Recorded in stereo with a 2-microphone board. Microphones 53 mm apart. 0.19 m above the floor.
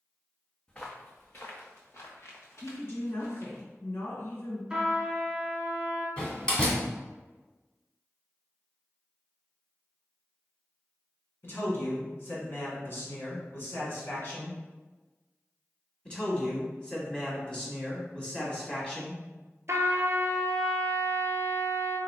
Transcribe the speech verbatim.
You could do nothing, not even... I told you, said the man with the sneer, with satisfaction. I told you, said the man with the sneer, with satisfaction.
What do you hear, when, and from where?
0.7 s footsteps: 20° left (ahead or behind), 0.7 m; by 3.6 s 70° left (ahead or behind), 2 m
2.6 s a woman speaking: 50° left (ahead or behind), 1.9 m
4.7 s a trumpet: 15° right (ahead or behind), 1.5 m
6.2 s a door slam: 20° left (ahead or behind), 1.2 m
11.4 s a man speaking: 45° left (ahead or behind), 1.4 m
16.1 s a man speaking: 20° left (ahead or behind), 1.2 m
19.7 s a trumpet: 60° right (ahead or behind), 0.5 m